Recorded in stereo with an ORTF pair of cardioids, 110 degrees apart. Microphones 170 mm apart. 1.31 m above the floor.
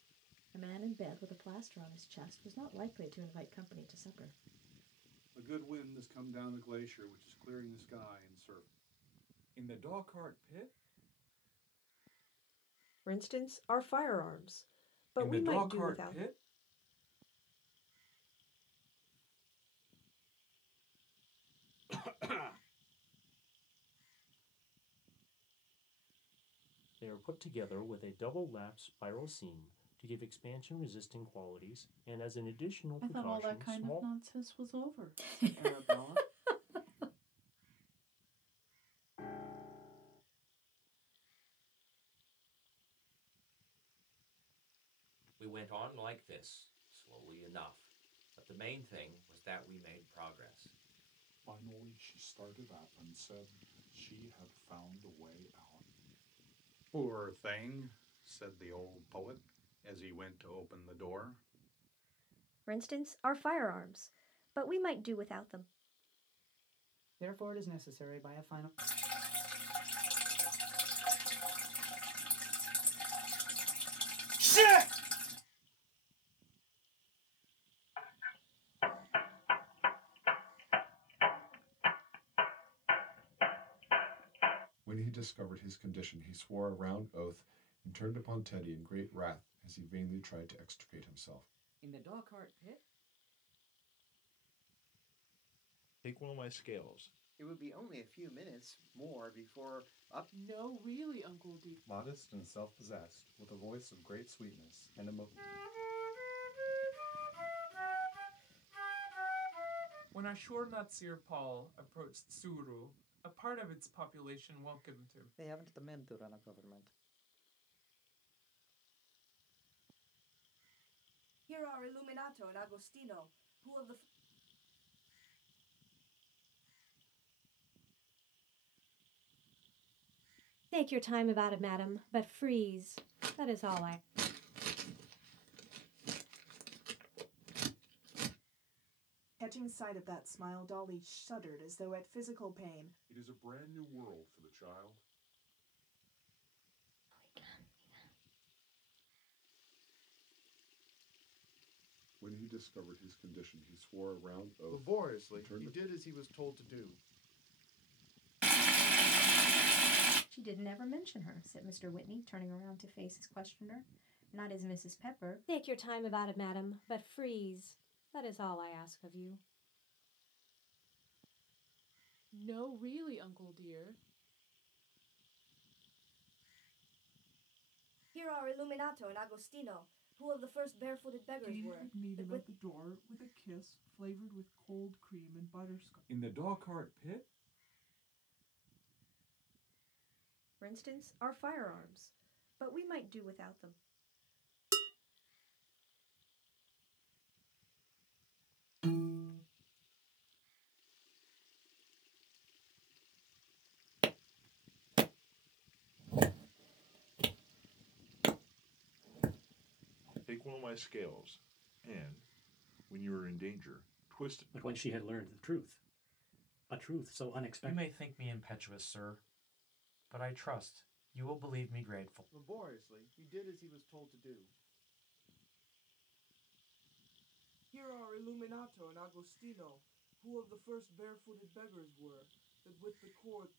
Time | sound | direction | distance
0.5 | a woman speaking | 65° right | 0.6 m
5.3 | a man speaking | 65° right | 0.9 m
9.6 | a man speaking | 50° right | 1.0 m
13.1 | a woman speaking | 35° left | 0.6 m
15.2 | a man speaking | straight ahead | 1.2 m
21.9 | a cough | straight ahead | 0.7 m
27.0 | a man speaking | 35° left | 0.6 m
33.0 | a woman speaking | 55° right | 0.9 m
35.2 | a giggle | 10° right | 0.5 m
39.2 | a piano | 60° left | 0.7 m
45.4 | a man speaking | 60° right | 1.3 m
51.5 | a man speaking | 45° right | 0.9 m
56.9 | a man speaking | 5° right | 0.9 m
62.7 | a woman speaking | 5° right | 0.6 m
67.2 | a man speaking | 30° right | 1.0 m
68.8 | dripping | 5° left | 0.9 m
74.4 | a shout | 60° right | 0.6 m
78.0 | hammering | 35° left | 0.8 m
84.9 | a man speaking | 65° right | 1.3 m
91.8 | a man speaking | 70° right | 0.6 m
96.0 | a man speaking | 50° left | 0.5 m
97.4 | a man speaking | straight ahead | 0.9 m
100.3 | a woman speaking | 25° right | 0.9 m
101.9 | a man speaking | 25° left | 0.7 m
105.4 | a flute | straight ahead | 1.3 m
110.1 | a woman speaking | 55° right | 1.2 m
115.4 | a man speaking | straight ahead | 0.6 m
121.5 | a woman speaking | 60° right | 0.9 m
130.7 | a woman speaking | 50° right | 0.6 m
133.0 | scissors | 65° right | 0.6 m
139.4 | a woman speaking | 20° right | 0.8 m
143.1 | a man speaking | 45° right | 1.0 m
147.1 | whispering | 30° right | 0.7 m
152.2 | a man speaking | 20° right | 0.6 m
154.7 | a man speaking | 60° left | 0.6 m
158.4 | frying | 5° right | 1.3 m
160.3 | a woman speaking | 10° left | 1.0 m
165.5 | a woman speaking | 30° left | 0.6 m
172.3 | a woman speaking | 25° right | 0.6 m
178.2 | a woman speaking | 45° right | 1.0 m
181.4 | a woman speaking | 5° right | 1.4 m
186.1 | a man speaking | 65° right | 1.3 m
190.6 | a woman speaking | 70° right | 0.8 m
194.7 | dishes clattering | 20° right | 0.8 m
198.8 | a piano | straight ahead | 1.3 m
204.0 | a clap | 30° right | 0.5 m
210.3 | a man speaking | 5° right | 0.8 m
214.5 | a man speaking | straight ahead | 0.6 m
217.6 | a man speaking | 5° right | 1.2 m
222.3 | a man speaking | 5° right | 0.7 m
227.7 | a woman speaking | 35° right | 0.7 m